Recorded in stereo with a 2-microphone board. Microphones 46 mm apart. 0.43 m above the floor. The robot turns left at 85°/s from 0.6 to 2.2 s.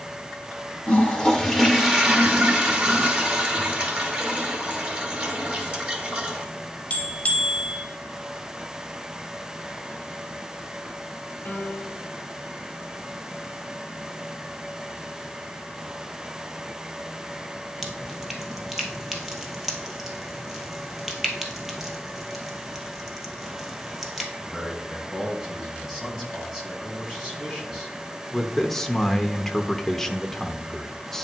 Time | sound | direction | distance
0.9 | a toilet flushing | 55° left | 1.3 m
6.9 | a bell | 30° left (ahead or behind) | 1.6 m
11.4 | a piano | 50° left (ahead or behind) | 1.9 m
17.8 | dripping | 10° right (ahead or behind) | 1.7 m
24.4 | a man speaking | 15° right (ahead or behind) | 3 m
28.3 | a man speaking | 10° left (ahead or behind) | 0.7 m